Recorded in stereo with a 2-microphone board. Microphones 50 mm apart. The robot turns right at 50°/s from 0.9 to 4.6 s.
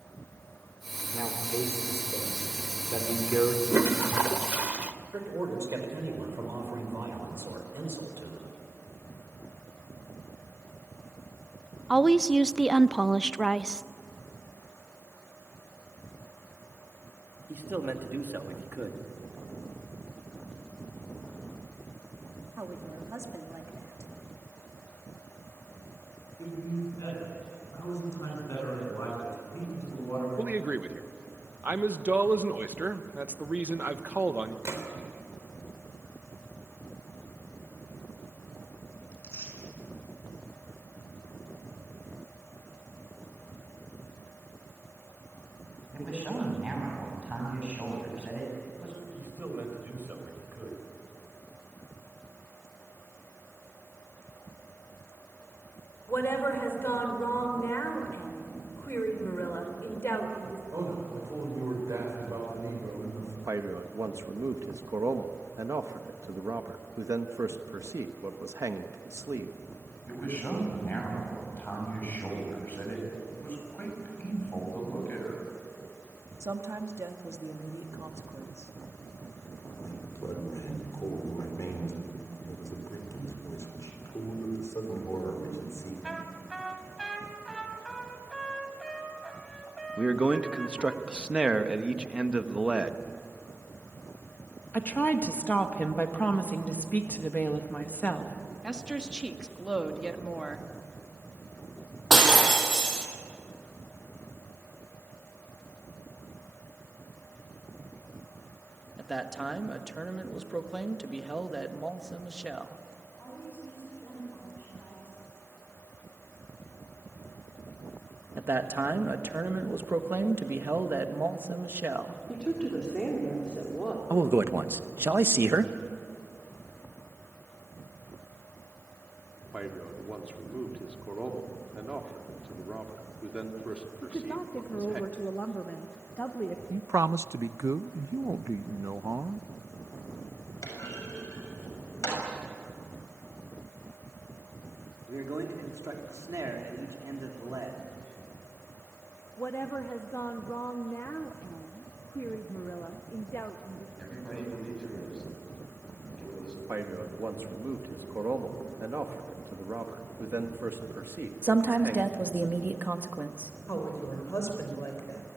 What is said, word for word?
Now face the space. Let me go to strict orders kept anyone from offering violence or insult to them. Always use the unpolished rice. He still meant to do so if he could. How would your husband like that? He'd be better. A thousand times better than life. Fully agree with you. I'm as dull as an oyster. That's the reason I've called on you. It was so narrow upon your shoulders that it was still meant to do something it could. Whatever has gone wrong now, queried Marilla, in doubt. Oh, I told you were daft about the Negro. Pyro at once removed his coromo and offered it to the robber, who then first perceived what was hanging to his sleeve. It was so narrow upon your shoulders that it was quite painful to look at her. Sometimes death was the immediate consequence. Blood ran cold in my veins. It was a breaking voice which told of the sudden horror we had seen. We are going to construct a snare at each end of the lead. I tried to stop him by promising to speak to the bailiff myself. Esther's cheeks glowed yet more. At that time, a tournament was proclaimed to be held at Mont Saint-Michel. At that time, a tournament was proclaimed to be held at Mont Saint-Michel. He took to the stand and said, "What?" I will go at once. Shall I see her? Pyro at once removed his coromo and offered it to the robber, who then first perceived. You could not give her over to a lumberman. Doubly if you promise to be good, he won't do you no harm. We are going to construct a snare at each end of the lead. Whatever has gone wrong now, Anne? Queried Marilla, in doubt and everybody believes hers. Pyro at once removed his coromo and offered it to the robber, who then first perceived. Sometimes death was the immediate consequence. How would your husband like that?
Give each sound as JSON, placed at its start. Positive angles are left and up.
{"t": 1.1, "sound": "a man speaking", "side_deg": -20, "distance_m": 3.0}
{"t": 3.7, "sound": "a toilet flushing", "azimuth_deg": -85, "distance_m": 1.1}
{"t": 5.1, "sound": "a man speaking", "side_deg": -55, "distance_m": 5.0}
{"t": 11.9, "sound": "a woman speaking", "side_deg": 15, "distance_m": 0.6}
{"t": 17.5, "sound": "a man speaking", "side_deg": -40, "distance_m": 1.8}
{"t": 22.6, "sound": "a woman speaking", "side_deg": -65, "distance_m": 2.5}
{"t": 26.4, "sound": "a man speaking", "side_deg": 75, "distance_m": 10.0}
{"t": 30.4, "sound": "a man speaking", "side_deg": -35, "distance_m": 1.1}
{"t": 34.6, "sound": "a gunshot", "side_deg": -65, "distance_m": 3.5}
{"t": 39.1, "sound": "tearing paper", "side_deg": 55, "distance_m": 5.0}
{"t": 45.9, "sound": "a man speaking", "side_deg": -25, "distance_m": 7.0}
{"t": 49.1, "sound": "a man speaking", "side_deg": -40, "distance_m": 4.5}
{"t": 56.1, "sound": "a woman speaking", "side_deg": 50, "distance_m": 4.0}
{"t": 60.7, "sound": "a man speaking", "side_deg": -85, "distance_m": 5.0}
{"t": 63.5, "sound": "a man speaking", "side_deg": -75, "distance_m": 1.1}
{"t": 70.1, "sound": "a man speaking", "side_deg": 40, "distance_m": 7.0}
{"t": 76.4, "sound": "a woman speaking", "side_deg": -80, "distance_m": 1.8}
{"t": 79.8, "sound": "a man speaking", "side_deg": 80, "distance_m": 4.5}
{"t": 86.0, "sound": "a trumpet", "side_deg": 15, "distance_m": 2.5}
{"t": 90.0, "sound": "a man speaking", "side_deg": -20, "distance_m": 1.1}
{"t": 94.7, "sound": "a woman speaking", "side_deg": 35, "distance_m": 1.7}
{"t": 98.6, "sound": "a woman speaking", "side_deg": -15, "distance_m": 1.8}
{"t": 102.1, "sound": "breaking glass", "side_deg": 5, "distance_m": 3.5}
{"t": 109.0, "sound": "a man speaking", "side_deg": -10, "distance_m": 1.5}
{"t": 113.2, "sound": "a woman speaking", "side_deg": 50, "distance_m": 7.5}
{"t": 118.4, "sound": "a man speaking", "side_deg": -50, "distance_m": 1.5}
{"t": 122.3, "sound": "a woman speaking", "side_deg": 15, "distance_m": 3.0}
{"t": 124.1, "sound": "a man speaking", "side_deg": -50, "distance_m": 1.0}
{"t": 129.5, "sound": "a man speaking", "side_deg": -25, "distance_m": 2.0}
{"t": 134.0, "sound": "a woman speaking", "side_deg": 35, "distance_m": 1.1}
{"t": 136.7, "sound": "a man speaking", "side_deg": -70, "distance_m": 0.5}
{"t": 140.6, "sound": "a clunk", "side_deg": 80, "distance_m": 7.0}
{"t": 145.1, "sound": "a man speaking", "side_deg": -75, "distance_m": 3.5}
{"t": 149.4, "sound": "a woman speaking", "side_deg": 50, "distance_m": 0.8}
{"t": 154.0, "sound": "a man speaking", "side_deg": 15, "distance_m": 8.0}
{"t": 156.7, "sound": "a man speaking", "side_deg": -50, "distance_m": 2.0}
{"t": 161.4, "sound": "a woman speaking", "side_deg": -40, "distance_m": 1.3}
{"t": 163.7, "sound": "a woman speaking", "side_deg": 70, "distance_m": 4.0}